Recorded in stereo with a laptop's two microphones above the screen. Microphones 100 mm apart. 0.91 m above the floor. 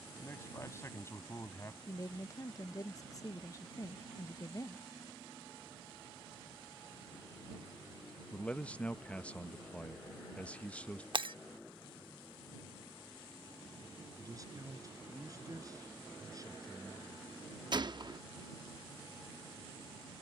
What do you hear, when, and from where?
0.2 s a man speaking: 30° left (ahead or behind)
1.9 s a woman speaking: 35° left (ahead or behind)
8.3 s a man speaking: 10° left (ahead or behind)
11.1 s breaking glass: 55° right (ahead or behind)
14.2 s a man speaking: 35° right (ahead or behind)
17.7 s a gunshot: 50° right (ahead or behind)